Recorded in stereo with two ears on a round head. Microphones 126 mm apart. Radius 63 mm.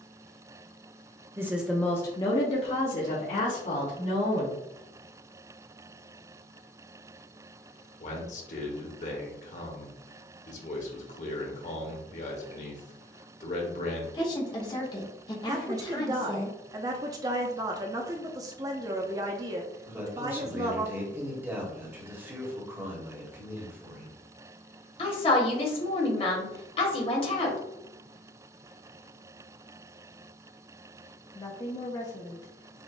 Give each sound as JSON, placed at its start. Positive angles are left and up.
{"t": 1.4, "sound": "a woman speaking", "side_deg": -20, "distance_m": 0.7}
{"t": 8.0, "sound": "a man speaking", "side_deg": 55, "distance_m": 1.2}
{"t": 14.1, "sound": "a woman speaking", "side_deg": 30, "distance_m": 1.2}
{"t": 15.5, "sound": "a woman speaking", "side_deg": -25, "distance_m": 0.5}
{"t": 19.9, "sound": "a man speaking", "side_deg": -15, "distance_m": 1.2}
{"t": 25.0, "sound": "a woman speaking", "side_deg": 40, "distance_m": 1.3}
{"t": 31.4, "sound": "a woman speaking", "side_deg": 25, "distance_m": 0.7}